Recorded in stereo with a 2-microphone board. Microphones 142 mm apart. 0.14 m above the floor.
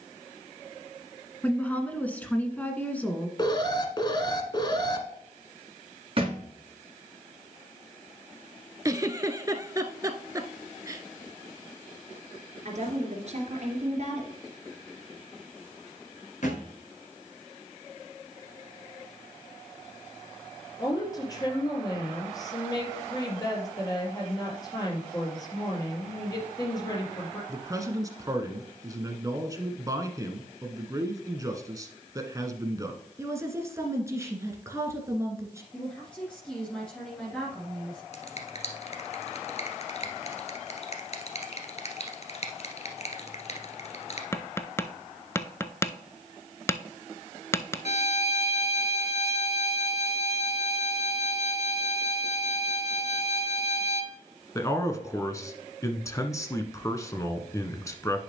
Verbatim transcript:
When Muhammad was twenty-five years old, I don't need to check or anything about it. Only to trim the lamps and make three beds that I had not time for this morning and get things ready for breakfast. The President's pardon is an acknowledgement by him of the grave injustice that has been done. It was as if some magician had caught up the montage. You will have to excuse my turning my back on you, Miss. They are, of course, intensely personal in expression.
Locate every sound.
1.4 s a woman speaking: 10° left (ahead or behind), 1.5 m
3.4 s an alarm: 30° left (ahead or behind), 1.2 m
6.2 s a thud: 40° right (ahead or behind), 3 m
8.8 s a giggle: 25° right (ahead or behind), 0.7 m
12.7 s a woman speaking: 55° right (ahead or behind), 2.5 m
16.4 s a thud: 60° left (ahead or behind), 4.5 m
20.8 s a woman speaking: 25° left (ahead or behind), 4 m
27.5 s a man speaking: 25° right (ahead or behind), 1.3 m
33.2 s a woman speaking: 20° right (ahead or behind), 2.0 m
35.7 s a woman speaking: 5° left (ahead or behind), 2 m
38.1 s a finger snap: 50° left (ahead or behind), 1.6 m
44.3 s tapping: 20° left (ahead or behind), 0.6 m
47.9 s a violin: 55° left (ahead or behind), 1.0 m
54.5 s a man speaking: 25° left (ahead or behind), 1.2 m